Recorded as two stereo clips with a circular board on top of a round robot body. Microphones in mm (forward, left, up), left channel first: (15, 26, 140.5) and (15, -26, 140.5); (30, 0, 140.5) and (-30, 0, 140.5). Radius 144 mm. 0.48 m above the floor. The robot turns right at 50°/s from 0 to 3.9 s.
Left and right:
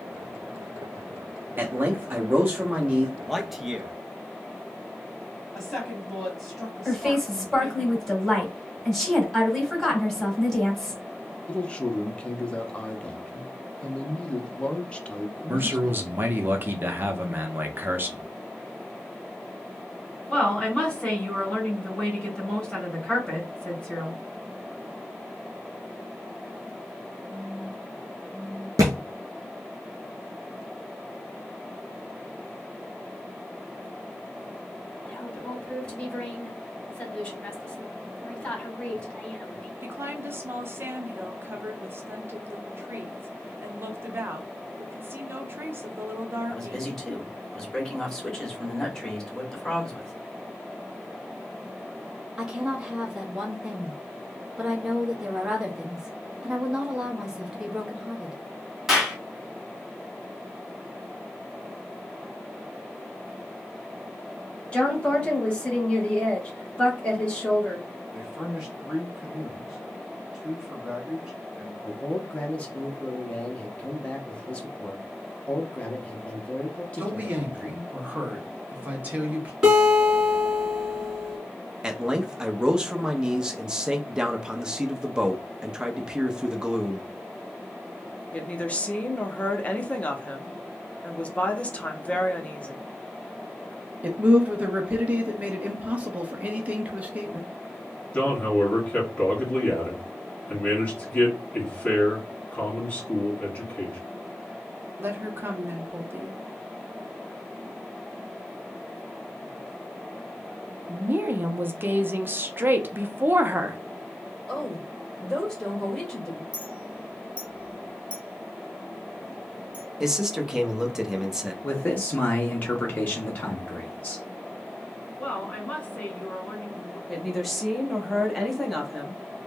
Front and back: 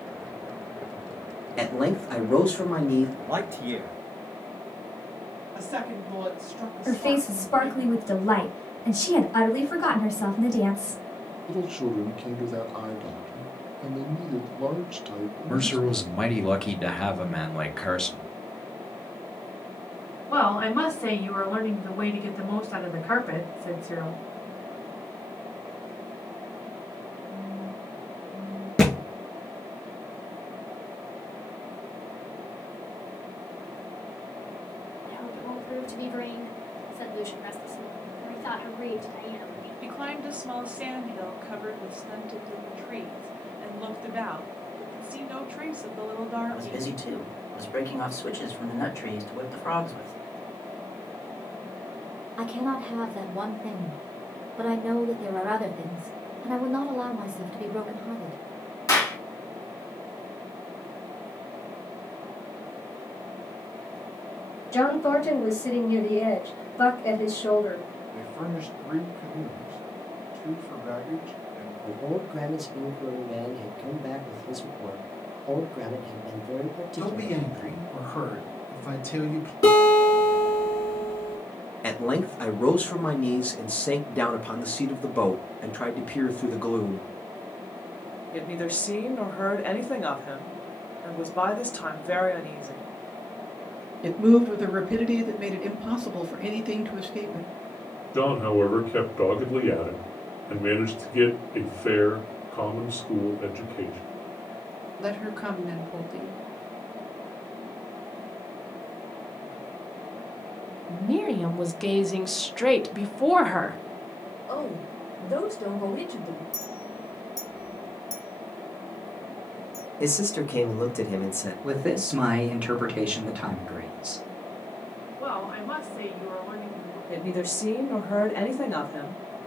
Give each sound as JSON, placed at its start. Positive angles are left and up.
{"t": 1.6, "sound": "a man speaking", "azimuth_deg": -100, "distance_m": 1.0}
{"t": 3.2, "sound": "a man speaking", "azimuth_deg": 170, "distance_m": 0.8}
{"t": 5.5, "sound": "a woman speaking", "azimuth_deg": 175, "distance_m": 1.4}
{"t": 6.8, "sound": "a woman speaking", "azimuth_deg": 5, "distance_m": 2.0}
{"t": 11.5, "sound": "a man speaking", "azimuth_deg": 120, "distance_m": 0.8}
{"t": 15.5, "sound": "a man speaking", "azimuth_deg": -75, "distance_m": 1.0}
{"t": 20.3, "sound": "a woman speaking", "azimuth_deg": 20, "distance_m": 2.5}
{"t": 27.3, "sound": "a phone buzzing", "azimuth_deg": -115, "distance_m": 1.3}
{"t": 28.8, "sound": "a thud", "azimuth_deg": -75, "distance_m": 0.6}
{"t": 35.0, "sound": "a woman speaking", "azimuth_deg": 20, "distance_m": 2.0}
{"t": 39.8, "sound": "a woman speaking", "azimuth_deg": -120, "distance_m": 1.0}
{"t": 46.5, "sound": "a man speaking", "azimuth_deg": 10, "distance_m": 1.6}
{"t": 52.4, "sound": "a woman speaking", "azimuth_deg": -150, "distance_m": 1.2}
{"t": 58.9, "sound": "a clap", "azimuth_deg": -10, "distance_m": 1.7}
{"t": 64.7, "sound": "a woman speaking", "azimuth_deg": 25, "distance_m": 1.9}
{"t": 68.1, "sound": "a man speaking", "azimuth_deg": -160, "distance_m": 1.5}
{"t": 71.8, "sound": "a man speaking", "azimuth_deg": 100, "distance_m": 0.9}
{"t": 77.0, "sound": "a man speaking", "azimuth_deg": -40, "distance_m": 1.9}
{"t": 79.6, "sound": "a guitar", "azimuth_deg": -10, "distance_m": 1.5}
{"t": 81.8, "sound": "a man speaking", "azimuth_deg": -30, "distance_m": 0.8}
{"t": 88.3, "sound": "a woman speaking", "azimuth_deg": 45, "distance_m": 1.0}
{"t": 94.0, "sound": "a man speaking", "azimuth_deg": -125, "distance_m": 0.9}
{"t": 98.1, "sound": "a man speaking", "azimuth_deg": 30, "distance_m": 2.0}
{"t": 105.0, "sound": "a woman speaking", "azimuth_deg": -105, "distance_m": 0.9}
{"t": 110.9, "sound": "a woman speaking", "azimuth_deg": -85, "distance_m": 0.8}
{"t": 114.5, "sound": "a woman speaking", "azimuth_deg": 10, "distance_m": 1.9}
{"t": 116.5, "sound": "a clink", "azimuth_deg": -20, "distance_m": 1.4}
{"t": 120.0, "sound": "a man speaking", "azimuth_deg": -15, "distance_m": 0.9}
{"t": 121.6, "sound": "a man speaking", "azimuth_deg": 130, "distance_m": 0.9}
{"t": 125.2, "sound": "a woman speaking", "azimuth_deg": 30, "distance_m": 1.7}
{"t": 127.1, "sound": "a woman speaking", "azimuth_deg": 0, "distance_m": 1.1}